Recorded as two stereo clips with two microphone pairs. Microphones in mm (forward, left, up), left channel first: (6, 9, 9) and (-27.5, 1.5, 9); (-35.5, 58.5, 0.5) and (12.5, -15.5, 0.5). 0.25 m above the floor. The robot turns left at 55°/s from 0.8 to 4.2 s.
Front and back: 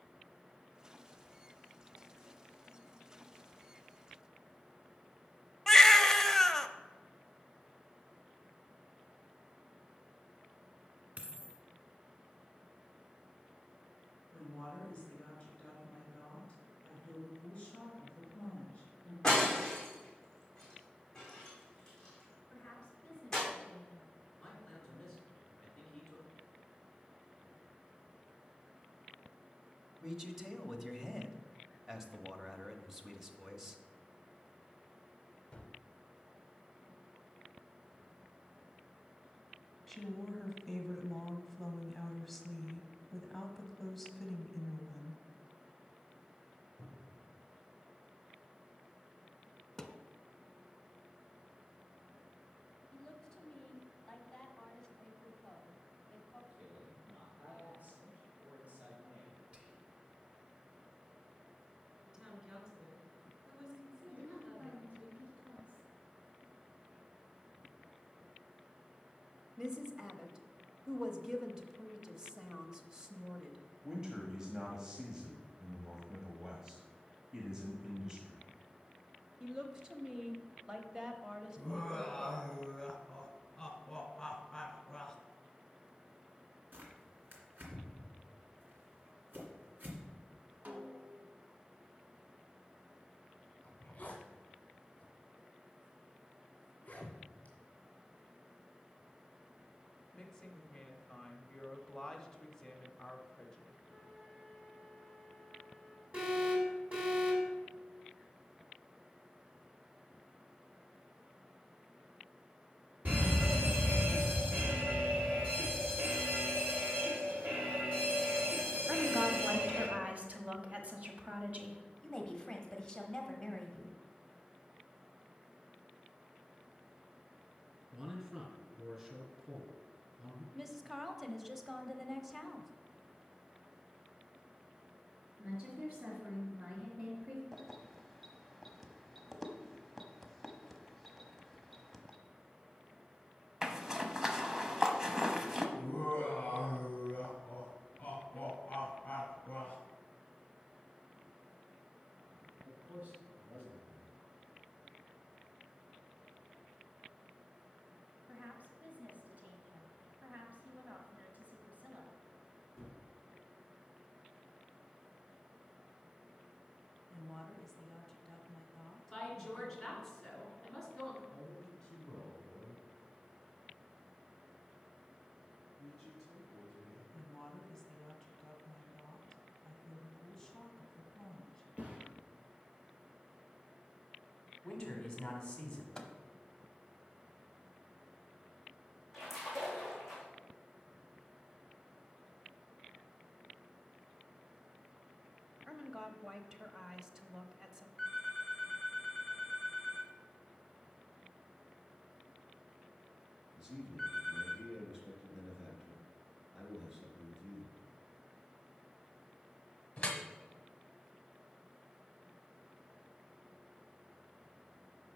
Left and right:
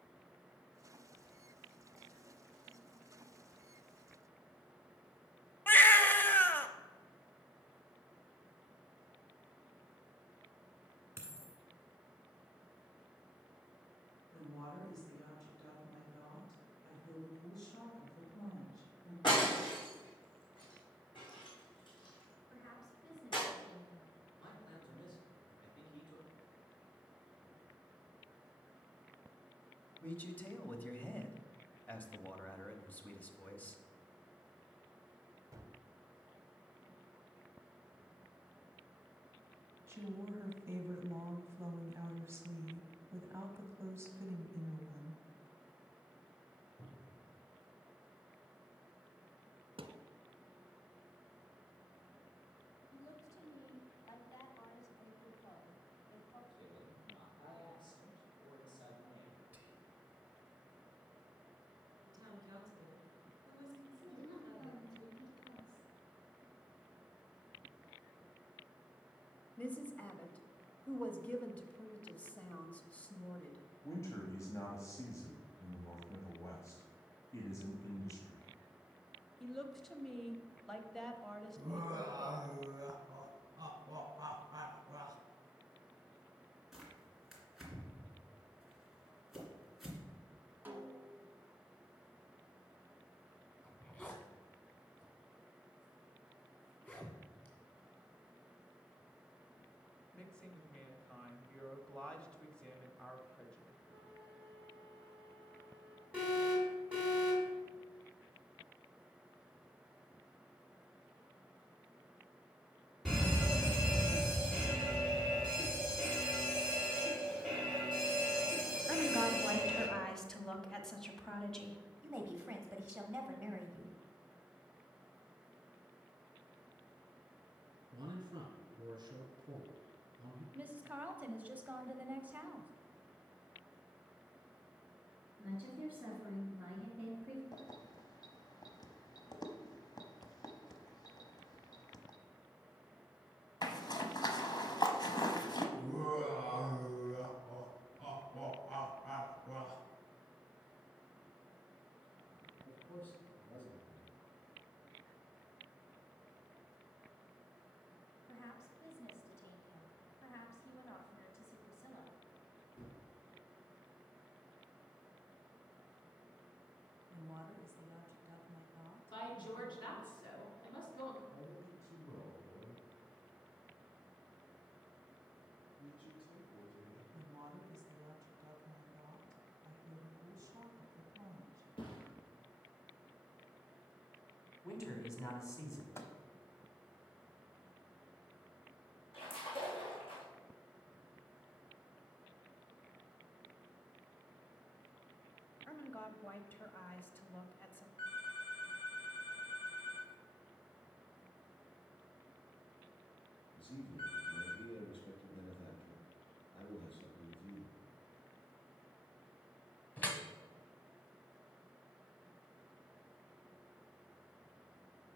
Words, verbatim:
Reach your tail with your head, asked the water otter in her sweetest voice. She wore her favorite long flowing outer sleeve without the close-fitting inner one. Looks to me like that artist paper color. It helps you not relax or inside me. Town council. I was considering about it to his class. Missus Abbott, who was given to primitive sounds, snorted. Winter is not a season in the North Middle West. It is an industry. He looked to me like that artist. Mixing with mankind, we are obliged to examine our prejudice. Ermengarde wiped her eyes to look at such a prodigy. You may be friends, but he shall never marry you. One in front wore a short pole. Missus Carlton has just gone to the next house. Much of your suffering I have made pre- Of course it wasn't. Perhaps business detained him. Perhaps he went off there to see Priscilla. And water is the object of my thought. By George, that's so. I must go. And water is the object of my thought. I feel the cool shock of the plunge. Winter is not a season. Ermengarde wiped her eyes to look at some. This evening, my dear respected benefactor, I will have supper with you.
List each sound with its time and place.
5.7 s a baby crying: 85° left, 0.6 m
11.2 s a dropped coin: 115° right, 1.3 m
14.3 s a woman speaking: 80° left, 4.5 m
19.2 s breaking glass: 90° left, 3.5 m
22.5 s a woman speaking: 80° left, 3 m
24.4 s a man speaking: 95° left, 3.5 m
30.0 s a man speaking: 145° left, 1.0 m
35.5 s a gunshot: 25° right, 0.6 m
39.9 s a woman speaking: 65° right, 1.3 m
46.8 s a cupboard door: 85° left, 3.5 m
49.8 s a thud: 65° right, 0.7 m
52.9 s a woman speaking: 85° left, 1.4 m
56.5 s a man speaking: 150° left, 4 m
59.5 s whispering: 120° right, 1.4 m
62.1 s a woman speaking: 100° right, 3 m
64.1 s a woman speaking: 155° left, 3.5 m
69.6 s a woman speaking: 160° left, 1.0 m
73.8 s a man speaking: 135° left, 1.4 m
79.4 s a woman speaking: 160° right, 0.9 m
81.6 s laughter: 60° right, 1.2 m
86.7 s tearing paper: 145° right, 2.5 m
90.7 s a snare drum: 125° right, 1.4 m
93.6 s a zipper: 55° left, 1.9 m
100.1 s a woman speaking: 70° left, 1.1 m
103.8 s a flute: 75° left, 2.5 m
106.1 s an alarm: 125° right, 3.5 m
113.0 s a fire alarm: 145° right, 3.5 m
118.9 s a woman speaking: 160° right, 1.4 m
122.0 s a woman speaking: 15° right, 1.2 m
127.9 s a man speaking: 95° right, 2 m
130.5 s a woman speaking: 90° right, 0.9 m
135.4 s a woman speaking: 135° right, 2.5 m
137.5 s keys jangling: 105° left, 0.9 m
143.6 s a zipper: 130° left, 1.0 m
145.8 s laughter: 70° left, 2.5 m
152.6 s a man speaking: 175° right, 1.6 m
158.3 s a woman speaking: 170° left, 1.8 m
162.8 s a gunshot: 100° left, 2.5 m
167.1 s a woman speaking: 50° right, 1.3 m
169.1 s a woman speaking: 95° left, 3 m
171.3 s a man speaking: 80° left, 2.0 m
175.8 s a man speaking: 105° left, 4.5 m
177.1 s a woman speaking: 65° right, 1.4 m
181.8 s a thud: 145° left, 2.5 m
184.6 s a man speaking: 80° left, 2 m
185.9 s a microwave: 80° left, 1.0 m
189.1 s a splash: 110° left, 3.5 m
195.7 s a woman speaking: 145° left, 0.9 m
198.0 s a phone ringing: 120° left, 1.9 m
203.5 s a man speaking: 120° left, 3 m
210.0 s dripping: 60° left, 1.3 m